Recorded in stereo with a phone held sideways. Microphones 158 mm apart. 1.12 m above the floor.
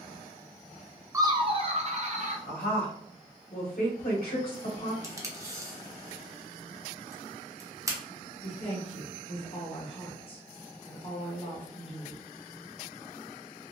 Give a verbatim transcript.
Aha! Will fate play tricks upon us? We thank you with all our hearts, and all our love in you.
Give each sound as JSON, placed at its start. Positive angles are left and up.
{"t": 1.1, "sound": "laughter", "side_deg": -20, "distance_m": 0.5}
{"t": 2.5, "sound": "a woman speaking", "side_deg": 55, "distance_m": 1.1}
{"t": 5.0, "sound": "tape being pulled", "side_deg": -20, "distance_m": 0.6}
{"t": 8.4, "sound": "a woman speaking", "side_deg": 35, "distance_m": 1.1}